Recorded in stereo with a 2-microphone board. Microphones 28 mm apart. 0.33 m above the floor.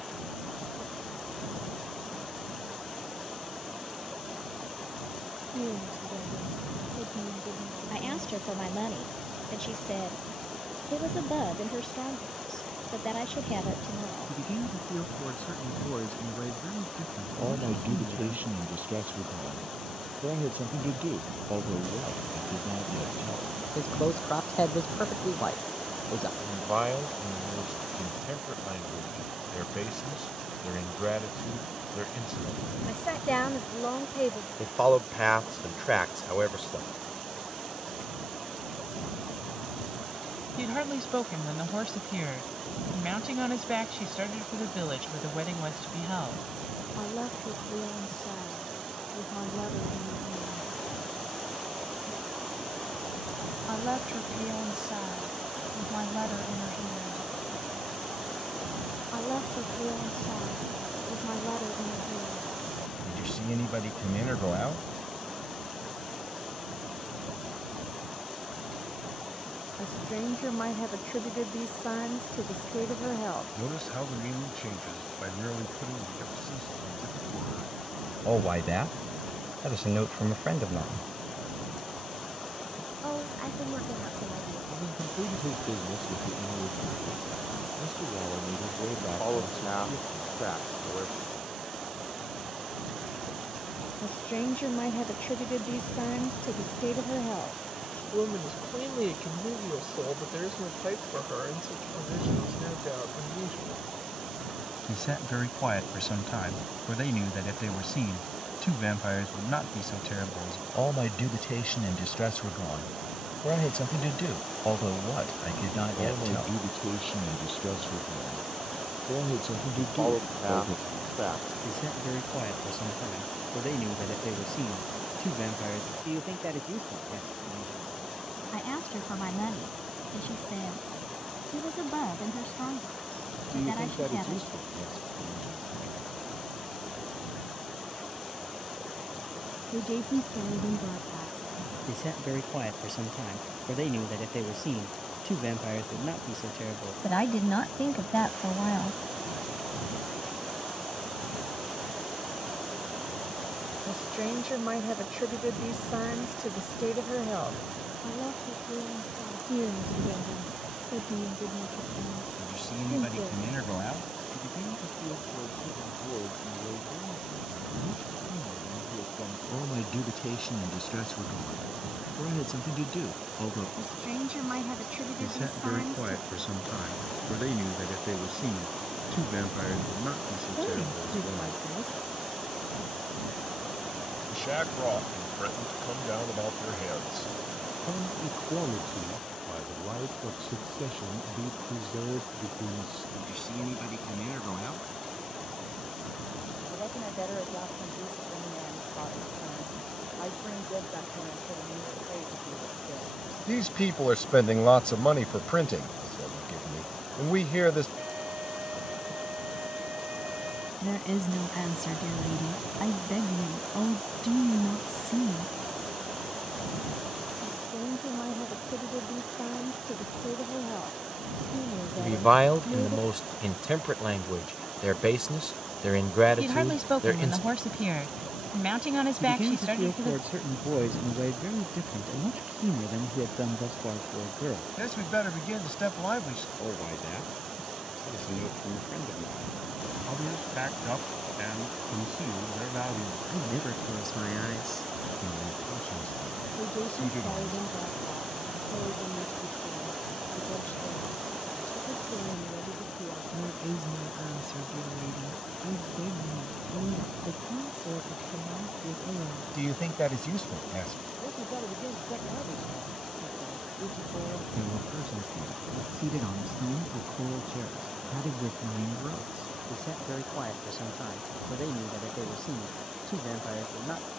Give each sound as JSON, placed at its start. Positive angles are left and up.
{"t": 5.5, "sound": "a woman speaking", "side_deg": -80}
{"t": 7.9, "sound": "a woman speaking", "side_deg": 20}
{"t": 14.3, "sound": "a man speaking", "side_deg": 55}
{"t": 17.4, "sound": "a man speaking", "side_deg": -80}
{"t": 23.8, "sound": "a man speaking", "side_deg": 55}
{"t": 26.4, "sound": "a man speaking", "side_deg": -20}
{"t": 32.9, "sound": "a woman speaking", "side_deg": 35}
{"t": 34.6, "sound": "a man speaking", "side_deg": -5}
{"t": 40.6, "sound": "a woman speaking", "side_deg": -25}
{"t": 47.0, "sound": "a woman speaking", "side_deg": 25}
{"t": 53.7, "sound": "a woman speaking", "side_deg": -30}
{"t": 59.1, "sound": "a woman speaking", "side_deg": 40}
{"t": 63.0, "sound": "a man speaking", "side_deg": 25}
{"t": 69.8, "sound": "a woman speaking", "side_deg": 55}
{"t": 73.5, "sound": "a man speaking", "side_deg": 15}
{"t": 78.2, "sound": "a man speaking", "side_deg": -30}
{"t": 83.0, "sound": "a woman speaking", "side_deg": 0}
{"t": 84.7, "sound": "a man speaking", "side_deg": -5}
{"t": 89.0, "sound": "a man speaking", "side_deg": 55}
{"t": 94.0, "sound": "a woman speaking", "side_deg": 70}
{"t": 98.1, "sound": "a woman speaking", "side_deg": -30}
{"t": 104.9, "sound": "a man speaking", "side_deg": 20}
{"t": 110.7, "sound": "a man speaking", "side_deg": 45}
{"t": 116.0, "sound": "a man speaking", "side_deg": 5}
{"t": 119.8, "sound": "a man speaking", "side_deg": -35}
{"t": 121.6, "sound": "a man speaking", "side_deg": 25}
{"t": 126.0, "sound": "a man speaking", "side_deg": -80}
{"t": 128.5, "sound": "a woman speaking", "side_deg": 65}
{"t": 133.5, "sound": "a man speaking", "side_deg": -10}
{"t": 139.7, "sound": "a woman speaking", "side_deg": 35}
{"t": 141.9, "sound": "a man speaking", "side_deg": 5}
{"t": 147.0, "sound": "a woman speaking", "side_deg": 60}
{"t": 153.9, "sound": "a woman speaking", "side_deg": -25}
{"t": 158.0, "sound": "a woman speaking", "side_deg": 15}
{"t": 159.5, "sound": "a woman speaking", "side_deg": -70}
{"t": 162.4, "sound": "a man speaking", "side_deg": 10}
{"t": 164.3, "sound": "a man speaking", "side_deg": 80}
{"t": 169.5, "sound": "a man speaking", "side_deg": 25}
{"t": 173.8, "sound": "a woman speaking", "side_deg": -50}
{"t": 175.2, "sound": "a man speaking", "side_deg": -20}
{"t": 180.6, "sound": "a woman speaking", "side_deg": 25}
{"t": 184.3, "sound": "a man speaking", "side_deg": 0}
{"t": 187.8, "sound": "a man speaking", "side_deg": -15}
{"t": 193.2, "sound": "a man speaking", "side_deg": 20}
{"t": 196.7, "sound": "a woman speaking", "side_deg": 40}
{"t": 203.5, "sound": "a man speaking", "side_deg": 40}
{"t": 208.0, "sound": "a violin", "side_deg": -65}
{"t": 210.8, "sound": "a woman speaking", "side_deg": 10}
{"t": 217.4, "sound": "a woman speaking", "side_deg": 5}
{"t": 222.0, "sound": "a man speaking", "side_deg": -25}
{"t": 226.4, "sound": "a woman speaking", "side_deg": -35}
{"t": 229.2, "sound": "a man speaking", "side_deg": -60}
{"t": 234.8, "sound": "a man speaking", "side_deg": 45}
{"t": 236.6, "sound": "a man speaking", "side_deg": 40}
{"t": 240.1, "sound": "a man speaking", "side_deg": -45}
{"t": 243.3, "sound": "a man speaking", "side_deg": 10}
{"t": 245.2, "sound": "a man speaking", "side_deg": 50}
{"t": 246.6, "sound": "a woman speaking", "side_deg": 80}
{"t": 253.3, "sound": "a woman speaking", "side_deg": -20}
{"t": 257.2, "sound": "a woman speaking", "side_deg": -25}
{"t": 259.5, "sound": "a man speaking", "side_deg": 35}
{"t": 261.2, "sound": "a man speaking", "side_deg": 45}
{"t": 264.6, "sound": "a man speaking", "side_deg": -45}
{"t": 269.7, "sound": "a man speaking", "side_deg": 30}